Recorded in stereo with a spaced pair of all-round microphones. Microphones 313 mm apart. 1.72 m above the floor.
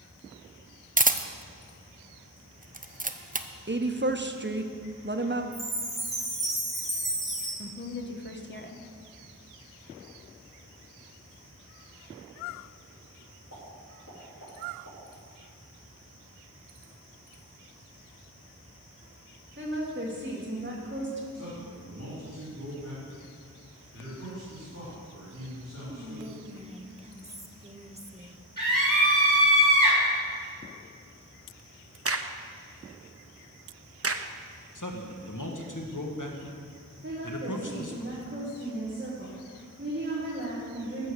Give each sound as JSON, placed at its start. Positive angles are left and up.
{"t": 1.0, "sound": "a camera shutter", "side_deg": -25, "distance_m": 0.6}
{"t": 3.7, "sound": "a woman speaking", "side_deg": -35, "distance_m": 0.8}
{"t": 5.5, "sound": "a chime", "side_deg": 0, "distance_m": 4.5}
{"t": 7.6, "sound": "a woman speaking", "side_deg": 35, "distance_m": 1.1}
{"t": 13.5, "sound": "a pop", "side_deg": 60, "distance_m": 4.5}
{"t": 19.6, "sound": "a woman speaking", "side_deg": -35, "distance_m": 2.5}
{"t": 21.3, "sound": "a man speaking", "side_deg": -45, "distance_m": 5.0}
{"t": 25.9, "sound": "whispering", "side_deg": -20, "distance_m": 1.0}
{"t": 28.6, "sound": "a scream", "side_deg": -70, "distance_m": 6.0}
{"t": 32.0, "sound": "a crack", "side_deg": -45, "distance_m": 0.6}
{"t": 34.8, "sound": "a man speaking", "side_deg": 65, "distance_m": 1.4}
{"t": 37.0, "sound": "a woman speaking", "side_deg": -35, "distance_m": 1.9}